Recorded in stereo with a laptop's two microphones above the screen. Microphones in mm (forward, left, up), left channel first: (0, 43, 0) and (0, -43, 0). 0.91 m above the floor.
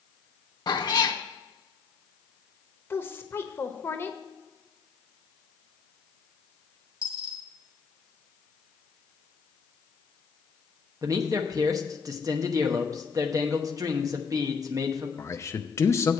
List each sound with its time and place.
0.7 s a cat meowing: 50° left (ahead or behind), 0.8 m
2.9 s a woman speaking: 30° left (ahead or behind), 1.1 m
7.0 s a dropped coin: 60° right (ahead or behind), 2.0 m
11.0 s a man speaking: 45° right (ahead or behind), 1.0 m
15.2 s a man speaking: 35° left (ahead or behind), 0.6 m